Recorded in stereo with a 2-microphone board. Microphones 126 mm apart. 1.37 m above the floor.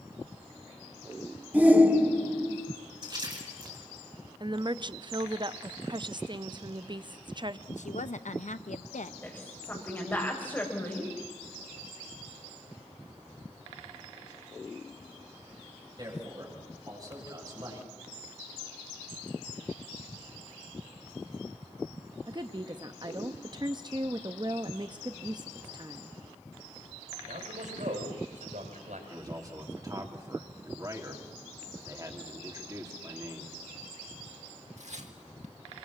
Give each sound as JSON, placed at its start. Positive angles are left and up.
{"t": 1.5, "sound": "a shout", "side_deg": -15, "distance_m": 1.7}
{"t": 3.0, "sound": "a splash", "side_deg": -35, "distance_m": 5.0}
{"t": 4.4, "sound": "a woman speaking", "side_deg": -40, "distance_m": 0.6}
{"t": 7.7, "sound": "a woman speaking", "side_deg": 75, "distance_m": 0.7}
{"t": 9.2, "sound": "a woman speaking", "side_deg": 15, "distance_m": 6.0}
{"t": 16.0, "sound": "a man speaking", "side_deg": -30, "distance_m": 8.0}
{"t": 22.3, "sound": "a woman speaking", "side_deg": -35, "distance_m": 0.6}
{"t": 27.2, "sound": "a man speaking", "side_deg": -85, "distance_m": 4.5}
{"t": 29.1, "sound": "a man speaking", "side_deg": -30, "distance_m": 3.0}
{"t": 34.8, "sound": "tearing paper", "side_deg": -65, "distance_m": 2.0}